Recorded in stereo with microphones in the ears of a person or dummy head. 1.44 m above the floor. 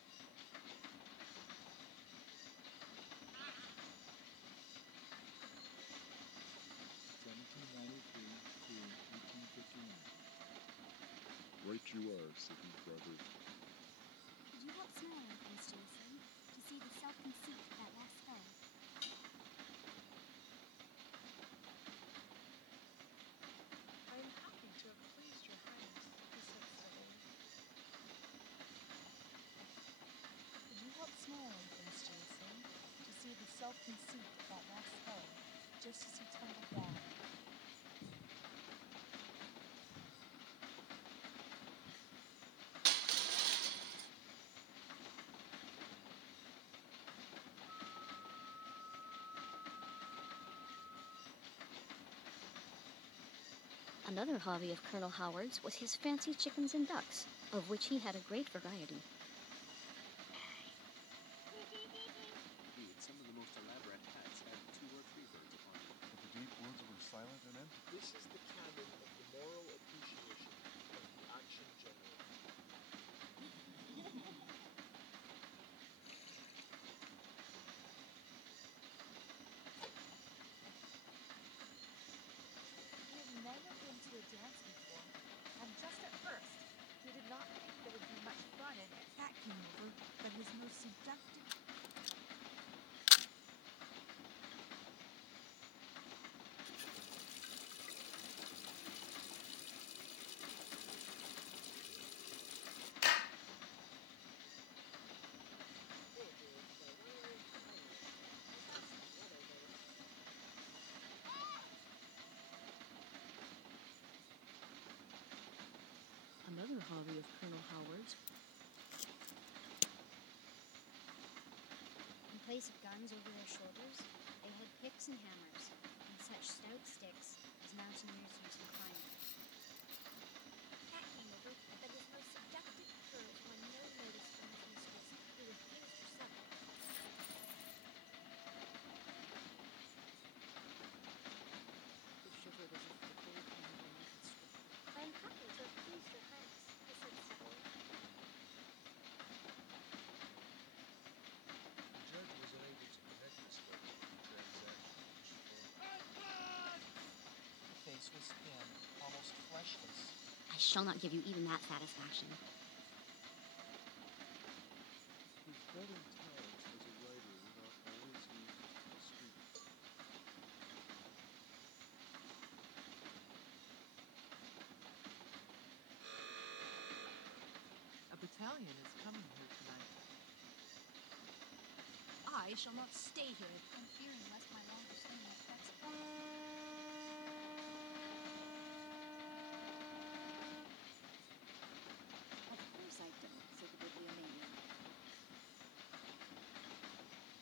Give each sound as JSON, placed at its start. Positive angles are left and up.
{"t": 3.3, "sound": "a cat meowing", "side_deg": -65}
{"t": 7.2, "sound": "a man speaking", "side_deg": 65}
{"t": 11.6, "sound": "a man speaking", "side_deg": 80}
{"t": 14.5, "sound": "a woman speaking", "side_deg": 55}
{"t": 19.0, "sound": "dishes clattering", "side_deg": 35}
{"t": 24.1, "sound": "a woman speaking", "side_deg": 65}
{"t": 30.7, "sound": "a woman speaking", "side_deg": -20}
{"t": 36.7, "sound": "breathing", "side_deg": 75}
{"t": 42.9, "sound": "crushing", "side_deg": -50}
{"t": 47.7, "sound": "a flute", "side_deg": -10}
{"t": 54.0, "sound": "a woman speaking", "side_deg": 0}
{"t": 60.3, "sound": "a child speaking", "side_deg": 5}
{"t": 62.8, "sound": "a man speaking", "side_deg": 50}
{"t": 66.1, "sound": "a man speaking", "side_deg": 15}
{"t": 67.9, "sound": "a man speaking", "side_deg": 25}
{"t": 73.4, "sound": "laughter", "side_deg": -25}
{"t": 76.0, "sound": "a running tap", "side_deg": 35}
{"t": 79.8, "sound": "a microwave", "side_deg": 5}
{"t": 83.1, "sound": "a woman speaking", "side_deg": -10}
{"t": 89.2, "sound": "a woman speaking", "side_deg": -60}
{"t": 91.5, "sound": "a camera shutter", "side_deg": 70}
{"t": 96.7, "sound": "a running tap", "side_deg": 40}
{"t": 103.0, "sound": "a clap", "side_deg": 60}
{"t": 106.2, "sound": "a man speaking", "side_deg": 50}
{"t": 108.7, "sound": "a microwave", "side_deg": -65}
{"t": 111.2, "sound": "a scream", "side_deg": 55}
{"t": 116.4, "sound": "a woman speaking", "side_deg": -75}
{"t": 118.3, "sound": "scissors", "side_deg": 40}
{"t": 122.3, "sound": "a woman speaking", "side_deg": 60}
{"t": 128.6, "sound": "a dropped coin", "side_deg": 45}
{"t": 130.9, "sound": "a woman speaking", "side_deg": -45}
{"t": 136.8, "sound": "a dropped coin", "side_deg": 30}
{"t": 142.2, "sound": "a woman speaking", "side_deg": 45}
{"t": 144.9, "sound": "a woman speaking", "side_deg": -10}
{"t": 151.9, "sound": "a man speaking", "side_deg": -65}
{"t": 155.8, "sound": "a shout", "side_deg": 50}
{"t": 157.7, "sound": "a man speaking", "side_deg": 30}
{"t": 160.5, "sound": "a woman speaking", "side_deg": 70}
{"t": 165.4, "sound": "a man speaking", "side_deg": 20}
{"t": 169.6, "sound": "a cowbell", "side_deg": -65}
{"t": 176.0, "sound": "a car horn", "side_deg": -70}
{"t": 178.1, "sound": "a woman speaking", "side_deg": -70}
{"t": 182.3, "sound": "a woman speaking", "side_deg": -80}
{"t": 183.8, "sound": "a woman speaking", "side_deg": 90}
{"t": 185.8, "sound": "a flute", "side_deg": -5}
{"t": 192.5, "sound": "a woman speaking", "side_deg": -55}